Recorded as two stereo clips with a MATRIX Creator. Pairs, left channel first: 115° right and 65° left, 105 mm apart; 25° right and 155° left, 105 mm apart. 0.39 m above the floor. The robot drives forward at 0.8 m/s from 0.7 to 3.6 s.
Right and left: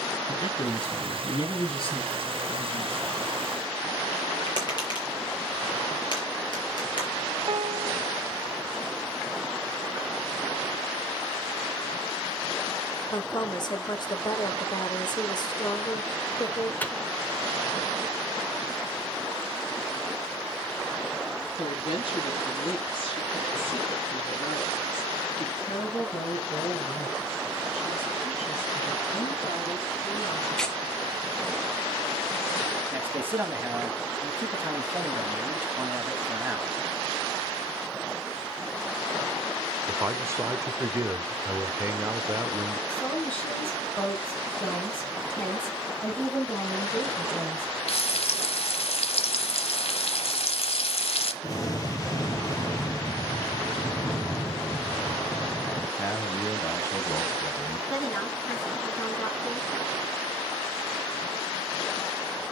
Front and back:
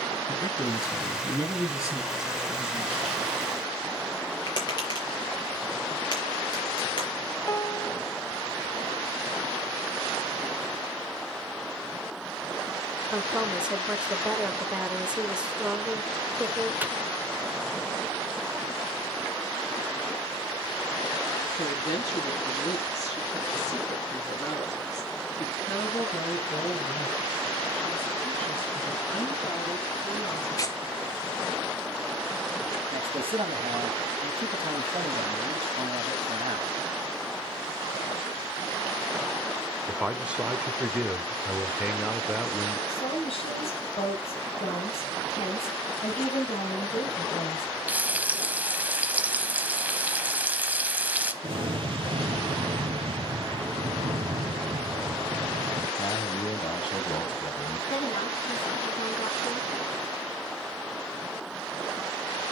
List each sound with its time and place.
0.3 s a man speaking: 70° right, 6 m; by 3.0 s 90° right, 5.5 m
4.5 s tapping: 70° right, 5 m
7.5 s a piano: 35° left, 0.5 m
13.1 s a woman speaking: 125° right, 1.1 m
16.8 s a microwave: 160° right, 0.9 m
21.6 s a woman speaking: 75° right, 7 m
25.6 s a woman speaking: 95° right, 5.5 m
30.6 s tearing paper: 35° right, 1.4 m
32.9 s a man speaking: 135° left, 2.5 m
39.9 s a man speaking: 90° left, 0.9 m
42.9 s a woman speaking: 40° right, 4.5 m
47.9 s frying: 130° right, 0.9 m
51.4 s an explosion: 170° right, 2 m
56.0 s a man speaking: 50° right, 2.0 m
57.9 s a woman speaking: 55° right, 5 m